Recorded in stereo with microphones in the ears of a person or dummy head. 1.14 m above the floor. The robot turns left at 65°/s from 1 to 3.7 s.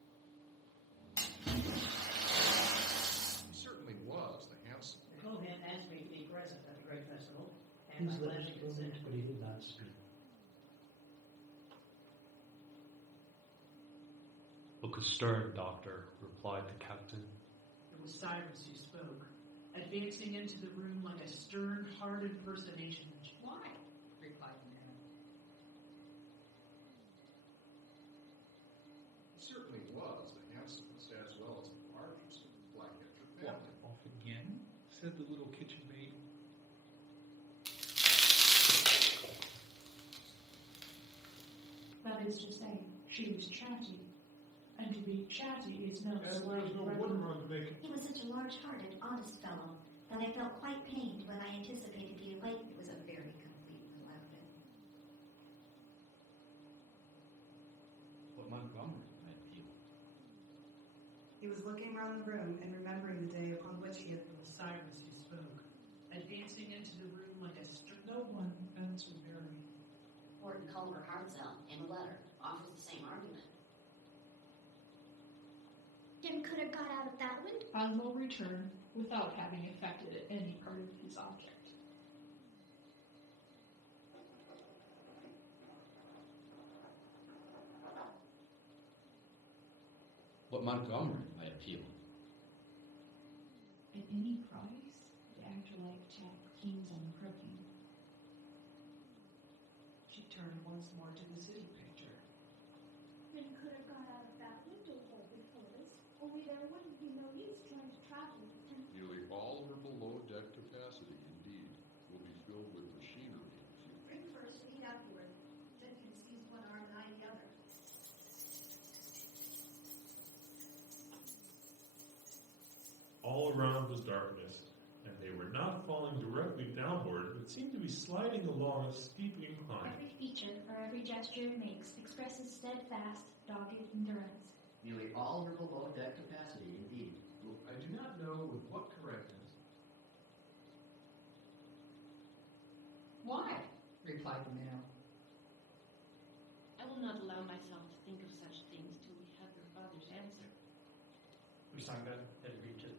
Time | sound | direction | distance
1.2 | a splash | 15° left | 1.7 m
3.5 | a man speaking | 50° right (ahead or behind) | 0.6 m
5.1 | a man speaking | 50° left (ahead or behind) | 0.6 m
8.0 | a man speaking | 80° right | 0.7 m
14.8 | a man speaking | 10° right (ahead or behind) | 0.5 m
17.9 | a woman speaking | 25° left (ahead or behind) | 2 m
23.4 | a woman speaking | 65° left (ahead or behind) | 0.9 m
29.3 | a man speaking | 80° right | 1.1 m
33.4 | a man speaking | 55° right (ahead or behind) | 0.6 m
37.6 | a crack | centre (ahead or behind) | 0.6 m
42.0 | a woman speaking | 15° right (ahead or behind) | 1.2 m
46.2 | a man speaking | 30° left (ahead or behind) | 2.5 m
47.8 | a woman speaking | 10° left (ahead or behind) | 2.5 m
52.7 | a woman speaking | 40° left (ahead or behind) | 0.9 m
58.4 | a man speaking | 35° right (ahead or behind) | 0.6 m
61.4 | a woman speaking | 60° right (ahead or behind) | 1.4 m
64.3 | a woman speaking | 75° right (ahead or behind) | 1.6 m
68.0 | a woman speaking | 65° right (ahead or behind) | 1.3 m
70.4 | a woman speaking | centre (ahead or behind) | 2.5 m
76.2 | a woman speaking | 50° right (ahead or behind) | 0.8 m
77.7 | a woman speaking | 35° left (ahead or behind) | 0.6 m
84.1 | writing | 35° left (ahead or behind) | 1.7 m
90.5 | a man speaking | 35° left (ahead or behind) | 0.6 m
93.9 | a woman speaking | 50° right (ahead or behind) | 0.8 m
100.1 | a woman speaking | 25° right (ahead or behind) | 1.0 m
103.3 | a woman speaking | 15° right (ahead or behind) | 0.7 m
108.9 | a man speaking | 35° left (ahead or behind) | 0.5 m
114.0 | a woman speaking | 50° left (ahead or behind) | 2.0 m
117.7 | keys jangling | centre (ahead or behind) | 2.5 m
123.2 | a man speaking | 40° right (ahead or behind) | 0.9 m
129.8 | a woman speaking | 15° left (ahead or behind) | 1.5 m
134.8 | a man speaking | 75° right (ahead or behind) | 1.9 m
137.6 | a man speaking | 20° left (ahead or behind) | 2.0 m
143.2 | a woman speaking | 25° left (ahead or behind) | 2 m
146.8 | a woman speaking | 35° left (ahead or behind) | 0.7 m
151.7 | a man speaking | 10° right (ahead or behind) | 1.4 m